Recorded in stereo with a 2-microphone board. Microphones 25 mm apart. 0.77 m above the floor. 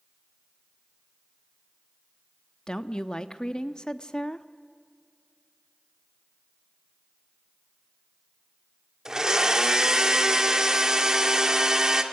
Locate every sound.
2.7 s a woman speaking: 35° left (ahead or behind), 0.9 m
9.1 s a blender: 30° right (ahead or behind), 1.6 m